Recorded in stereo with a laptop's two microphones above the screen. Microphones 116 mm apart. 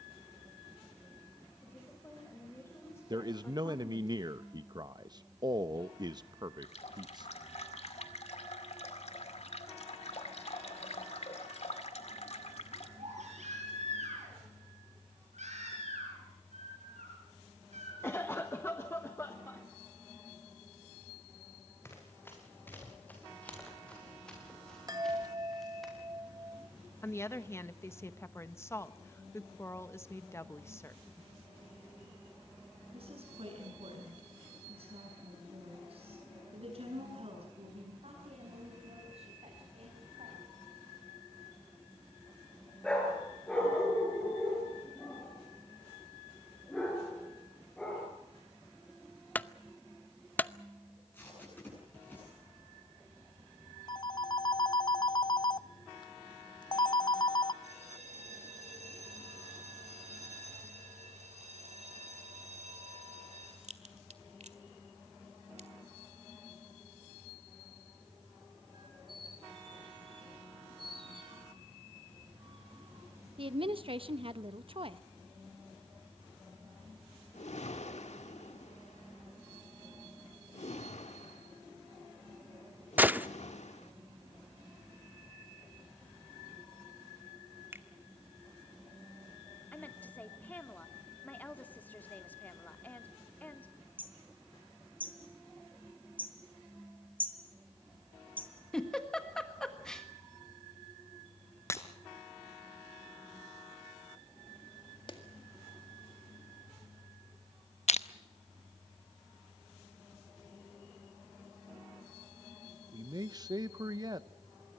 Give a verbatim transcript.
There is no enemy near, he cries. All is perfect peace. On the other hand, if they say pepper and salt, the quarrel is made doubly certain. This is quite important. It's not only words. But the general health will be... The administration had little choice. I meant to say Pamela. My eldest sister's name is Pamela, and, and... We may save her yet.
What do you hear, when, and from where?
1.6 s a woman speaking: 20° left (ahead or behind), 5 m; by 4.1 s 35° left (ahead or behind), 1.5 m
3.1 s a man speaking: 40° right (ahead or behind), 0.7 m
6.6 s a running tap: 70° left (ahead or behind), 2.0 m
13.0 s a baby crying: 85° right, 9 m
18.0 s a cough: 20° left (ahead or behind), 1.1 m
21.9 s running footsteps: 20° left (ahead or behind), 7.5 m; by 25.9 s centre (ahead or behind), 10 m
24.9 s a chime: 30° right (ahead or behind), 0.7 m
27.0 s a woman speaking: 20° left (ahead or behind), 1.4 m
32.9 s a woman speaking: 60° right (ahead or behind), 9.5 m
38.0 s a woman speaking: 60° right (ahead or behind), 7 m
42.8 s a dog barking: 10° left (ahead or behind), 8 m
49.4 s a clunk: 15° left (ahead or behind), 0.7 m
50.9 s tape being pulled: 15° left (ahead or behind), 8.5 m
53.9 s a phone ringing: 40° left (ahead or behind), 0.6 m
57.6 s a bell: 80° right, 7 m
63.6 s a crack: 75° right (ahead or behind), 1.8 m
68.7 s a squeak: 45° right (ahead or behind), 7.5 m
73.4 s a woman speaking: 50° right (ahead or behind), 0.8 m
77.3 s a whoosh: 75° left (ahead or behind), 1.5 m
83.0 s a gunshot: 15° right (ahead or behind), 0.6 m
87.7 s a finger snap: 20° right (ahead or behind), 1.7 m
89.7 s a woman speaking: 15° left (ahead or behind), 2 m
94.0 s hammering: 15° right (ahead or behind), 2.5 m
98.7 s a giggle: 5° left (ahead or behind), 1.6 m
101.7 s breaking glass: 25° left (ahead or behind), 1.9 m
105.1 s a clap: 45° left (ahead or behind), 1.9 m
107.9 s crushing: 75° left (ahead or behind), 0.7 m
112.9 s a man speaking: 35° right (ahead or behind), 0.9 m